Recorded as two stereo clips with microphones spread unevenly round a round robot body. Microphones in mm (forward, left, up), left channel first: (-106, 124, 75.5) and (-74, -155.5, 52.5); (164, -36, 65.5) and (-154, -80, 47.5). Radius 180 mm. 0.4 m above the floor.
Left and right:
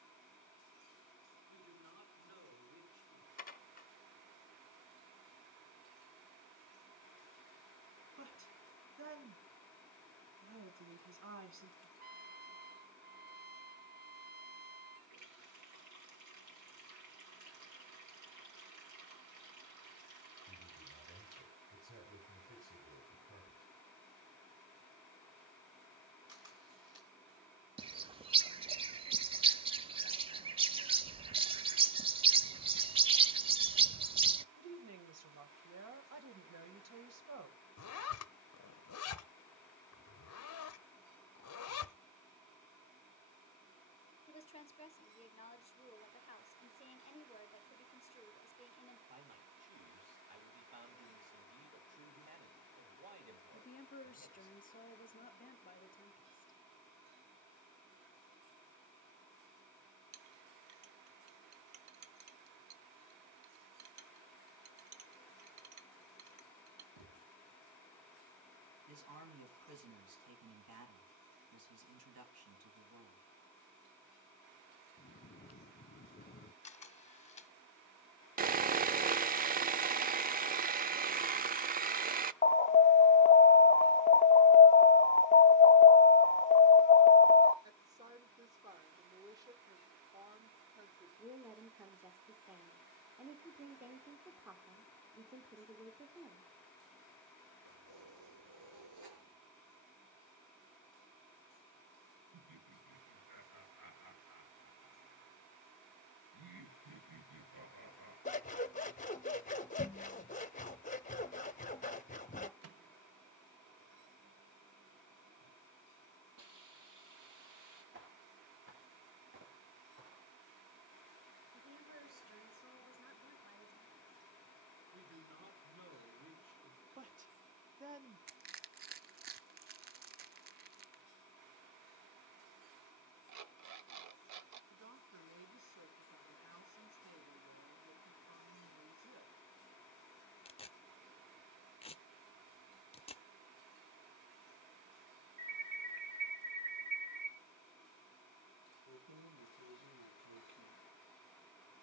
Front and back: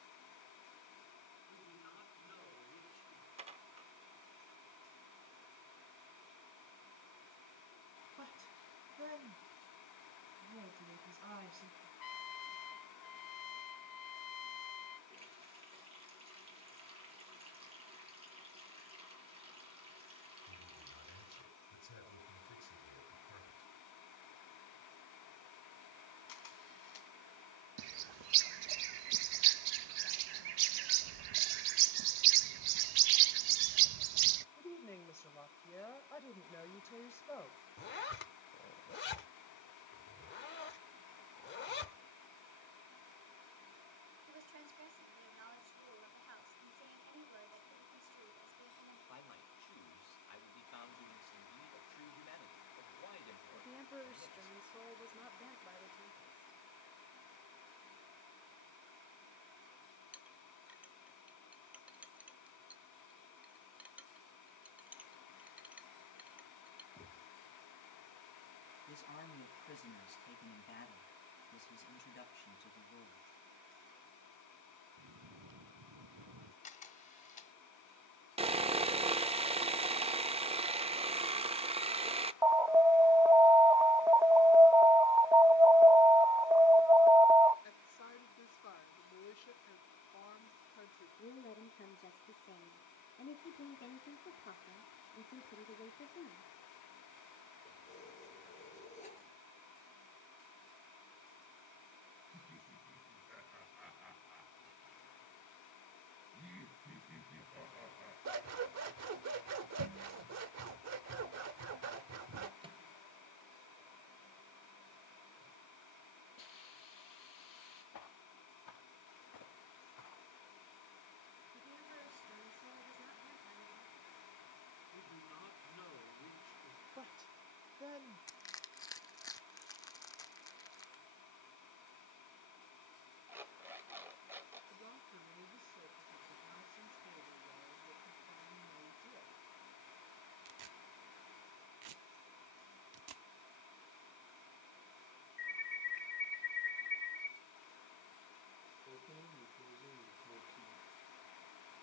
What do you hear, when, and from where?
1.5 s a man speaking: 40° right, 6.5 m
3.4 s dishes clattering: 140° left, 0.8 m
8.2 s a woman speaking: 125° right, 4.5 m
12.0 s a trumpet: 20° right, 0.8 m
15.1 s a running tap: 100° right, 6 m
20.4 s a man speaking: 5° right, 5 m
26.3 s a camera shutter: 5° right, 3 m
27.8 s a bird: 155° right, 0.5 m
34.6 s a woman speaking: 75° right, 2 m
37.8 s a zipper: 65° left, 0.6 m
44.3 s a woman speaking: 165° left, 1.5 m
49.1 s a man speaking: 25° right, 2 m
53.5 s a woman speaking: 115° left, 1.0 m
60.1 s a clink: 85° right, 1.1 m
67.0 s a thud: 75° right, 5 m
68.9 s a man speaking: 50° right, 3 m
75.0 s snoring: 155° left, 1.2 m
76.6 s a camera shutter: 50° left, 1.2 m
78.4 s sawing: 115° right, 0.8 m
82.4 s an alarm: 130° left, 0.5 m
87.6 s a woman speaking: 15° right, 1.4 m
91.2 s a woman speaking: 20° right, 1.4 m
97.7 s keys jangling: 60° right, 5 m
102.3 s laughter: 85° right, 6 m
108.2 s scissors: 160° left, 1.0 m
112.6 s a microwave: 100° right, 1.3 m
116.4 s a hiss: 40° right, 6.5 m
117.9 s footsteps: 25° right, 2 m
121.5 s a woman speaking: 115° right, 7 m
124.9 s a man speaking: 30° right, 5 m
127.0 s a woman speaking: 110° right, 1.2 m
128.3 s crushing: 70° right, 0.6 m
133.3 s an alarm clock: 90° right, 1.0 m
134.7 s a woman speaking: 120° right, 4.5 m
140.4 s tearing paper: 170° left, 0.7 m
145.4 s an alarm: 50° right, 6.5 m
148.9 s keys jangling: 70° right, 3.5 m